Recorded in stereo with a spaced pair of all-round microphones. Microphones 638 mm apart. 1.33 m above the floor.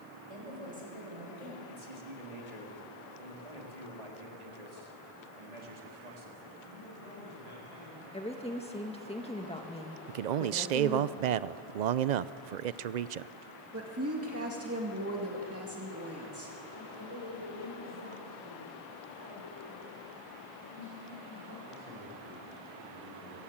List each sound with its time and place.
0.3 s a woman speaking: 50° right (ahead or behind), 6.5 m; by 1.6 s 55° right (ahead or behind), 6.5 m
1.7 s a man speaking: 65° right (ahead or behind), 3.5 m
6.6 s a man speaking: 65° left (ahead or behind), 9 m
8.1 s a woman speaking: 10° left (ahead or behind), 2 m
10.1 s a man speaking: 85° right, 0.6 m
13.7 s a woman speaking: 20° right (ahead or behind), 2 m
16.7 s a woman speaking: 45° left (ahead or behind), 5 m
21.7 s a man speaking: 80° right, 4 m